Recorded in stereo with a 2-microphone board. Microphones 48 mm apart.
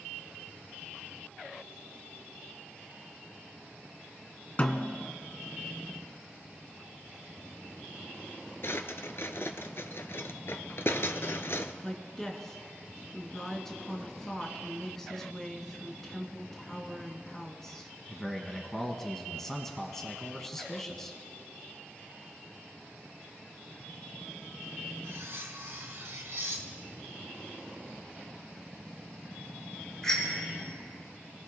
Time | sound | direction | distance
4.6 | a snare drum | 35° left (ahead or behind) | 1.0 m
8.6 | a drawer | 60° left (ahead or behind) | 0.7 m
11.8 | a woman speaking | 10° left (ahead or behind) | 1.9 m
18.1 | a man speaking | 10° left (ahead or behind) | 1.3 m
25.0 | cutlery clinking | 65° right (ahead or behind) | 1.9 m
30.0 | a bicycle bell | 10° left (ahead or behind) | 6 m